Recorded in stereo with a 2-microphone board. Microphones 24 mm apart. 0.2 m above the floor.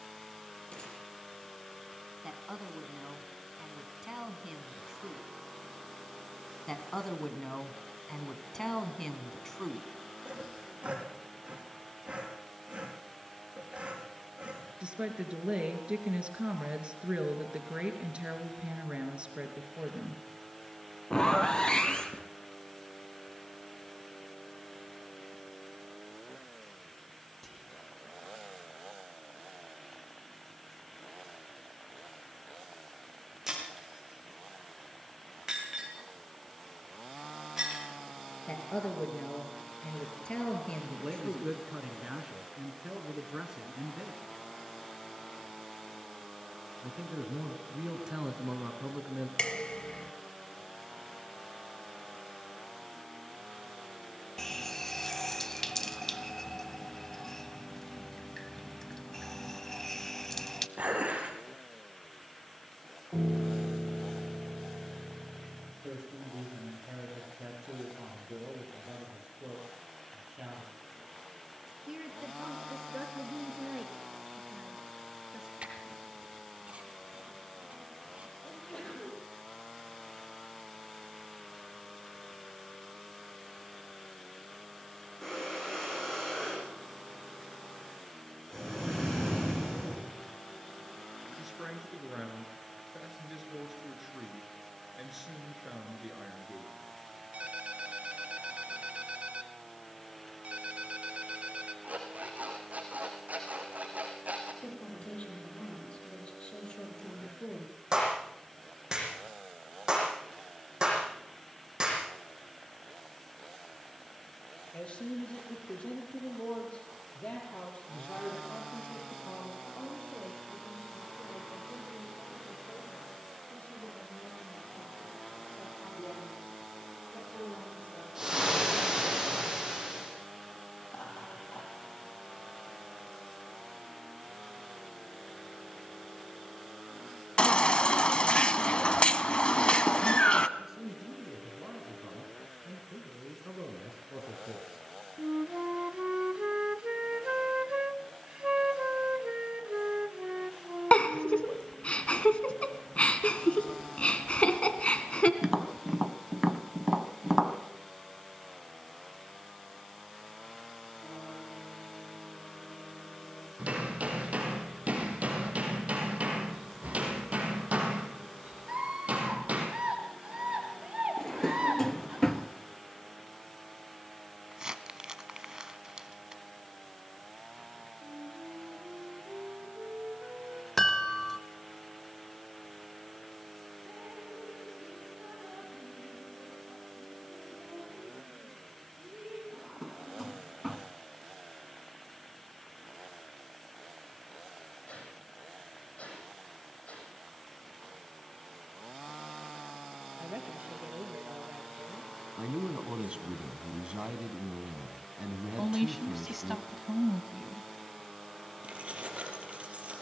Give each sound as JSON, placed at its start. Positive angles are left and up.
{"t": 0.7, "sound": "a gunshot", "side_deg": 40, "distance_m": 8.0}
{"t": 2.2, "sound": "a woman speaking", "side_deg": -15, "distance_m": 1.9}
{"t": 6.7, "sound": "a woman speaking", "side_deg": 10, "distance_m": 1.7}
{"t": 10.2, "sound": "sawing", "side_deg": -50, "distance_m": 7.0}
{"t": 14.8, "sound": "a woman speaking", "side_deg": -35, "distance_m": 3.0}
{"t": 21.1, "sound": "a zipper", "side_deg": 35, "distance_m": 1.7}
{"t": 27.4, "sound": "whispering", "side_deg": 0, "distance_m": 5.5}
{"t": 33.5, "sound": "breaking glass", "side_deg": -20, "distance_m": 6.5}
{"t": 38.5, "sound": "a woman speaking", "side_deg": 40, "distance_m": 3.5}
{"t": 40.9, "sound": "a man speaking", "side_deg": -20, "distance_m": 2.5}
{"t": 46.8, "sound": "a man speaking", "side_deg": -20, "distance_m": 2.0}
{"t": 49.4, "sound": "dishes clattering", "side_deg": 40, "distance_m": 1.1}
{"t": 54.4, "sound": "a running tap", "side_deg": 15, "distance_m": 0.6}
{"t": 60.8, "sound": "dishes clattering", "side_deg": -60, "distance_m": 3.0}
{"t": 63.1, "sound": "a piano", "side_deg": -10, "distance_m": 7.0}
{"t": 65.8, "sound": "a man speaking", "side_deg": -25, "distance_m": 5.5}
{"t": 71.7, "sound": "a woman speaking", "side_deg": -15, "distance_m": 3.0}
{"t": 75.6, "sound": "a squeak", "side_deg": -45, "distance_m": 3.5}
{"t": 78.4, "sound": "a sneeze", "side_deg": 25, "distance_m": 6.5}
{"t": 85.2, "sound": "breathing", "side_deg": 15, "distance_m": 8.0}
{"t": 91.4, "sound": "a man speaking", "side_deg": -10, "distance_m": 4.0}
{"t": 97.3, "sound": "a ringtone", "side_deg": -60, "distance_m": 1.3}
{"t": 101.8, "sound": "an alarm clock", "side_deg": -75, "distance_m": 5.0}
{"t": 104.6, "sound": "a woman speaking", "side_deg": 35, "distance_m": 5.5}
{"t": 107.9, "sound": "a clap", "side_deg": -30, "distance_m": 9.0}
{"t": 114.7, "sound": "a man speaking", "side_deg": 65, "distance_m": 4.5}
{"t": 119.6, "sound": "a woman speaking", "side_deg": 75, "distance_m": 8.5}
{"t": 125.8, "sound": "a woman speaking", "side_deg": 55, "distance_m": 8.5}
{"t": 128.2, "sound": "frying", "side_deg": -15, "distance_m": 9.0}
{"t": 130.8, "sound": "laughter", "side_deg": 75, "distance_m": 9.5}
{"t": 137.4, "sound": "a baby crying", "side_deg": 45, "distance_m": 0.7}
{"t": 140.6, "sound": "a man speaking", "side_deg": -20, "distance_m": 3.0}
{"t": 145.2, "sound": "a flute", "side_deg": -35, "distance_m": 0.6}
{"t": 150.9, "sound": "a giggle", "side_deg": 50, "distance_m": 1.4}
{"t": 155.4, "sound": "tapping", "side_deg": -15, "distance_m": 1.1}
{"t": 161.0, "sound": "a trumpet", "side_deg": 70, "distance_m": 9.0}
{"t": 163.6, "sound": "hammering", "side_deg": -65, "distance_m": 4.0}
{"t": 168.7, "sound": "a scream", "side_deg": -40, "distance_m": 3.5}
{"t": 171.2, "sound": "a drawer", "side_deg": 20, "distance_m": 0.9}
{"t": 174.5, "sound": "crumpling", "side_deg": -30, "distance_m": 1.0}
{"t": 178.0, "sound": "a flute", "side_deg": -55, "distance_m": 4.5}
{"t": 180.8, "sound": "a chime", "side_deg": 15, "distance_m": 1.8}
{"t": 183.8, "sound": "dripping", "side_deg": -55, "distance_m": 4.0}
{"t": 189.5, "sound": "a drawer", "side_deg": -5, "distance_m": 1.2}
{"t": 194.9, "sound": "a whoosh", "side_deg": 65, "distance_m": 8.0}
{"t": 200.2, "sound": "a woman speaking", "side_deg": -65, "distance_m": 4.5}
{"t": 202.4, "sound": "a man speaking", "side_deg": -40, "distance_m": 1.5}
{"t": 205.6, "sound": "a woman speaking", "side_deg": -5, "distance_m": 1.0}
{"t": 208.6, "sound": "keys jangling", "side_deg": -55, "distance_m": 3.5}